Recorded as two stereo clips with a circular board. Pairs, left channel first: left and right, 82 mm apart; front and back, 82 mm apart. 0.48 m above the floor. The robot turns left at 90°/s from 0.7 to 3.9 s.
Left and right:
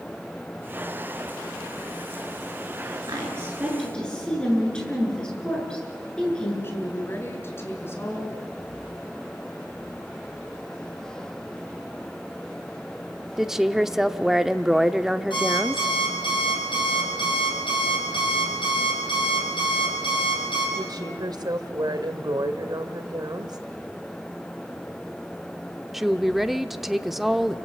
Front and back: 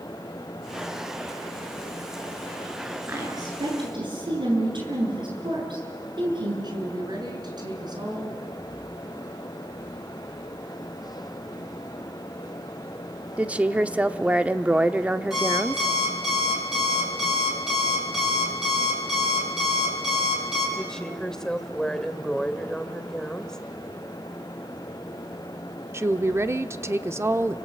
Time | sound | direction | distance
3.1 | a woman speaking | 115° right | 8.5 m
6.6 | a woman speaking | 150° left | 5 m
13.4 | a woman speaking | 160° right | 0.8 m
15.3 | an alarm clock | 95° left | 8 m
20.8 | a woman speaking | 85° right | 2 m
25.9 | a woman speaking | 175° right | 0.8 m